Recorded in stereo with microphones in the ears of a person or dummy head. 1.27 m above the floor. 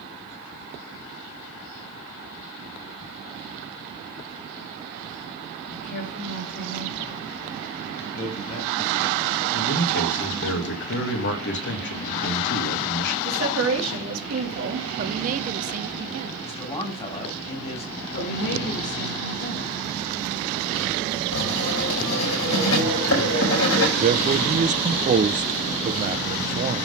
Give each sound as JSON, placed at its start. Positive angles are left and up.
{"t": 5.7, "sound": "a woman speaking", "side_deg": 60, "distance_m": 5.5}
{"t": 8.1, "sound": "a man speaking", "side_deg": 80, "distance_m": 5.0}
{"t": 9.5, "sound": "a man speaking", "side_deg": 60, "distance_m": 1.8}
{"t": 13.2, "sound": "a woman speaking", "side_deg": -80, "distance_m": 2.0}
{"t": 15.0, "sound": "a woman speaking", "side_deg": -40, "distance_m": 1.0}
{"t": 16.4, "sound": "a man speaking", "side_deg": 25, "distance_m": 2.5}
{"t": 18.1, "sound": "a woman speaking", "side_deg": 55, "distance_m": 5.5}
{"t": 21.3, "sound": "writing", "side_deg": 75, "distance_m": 5.5}
{"t": 24.0, "sound": "a man speaking", "side_deg": -40, "distance_m": 0.6}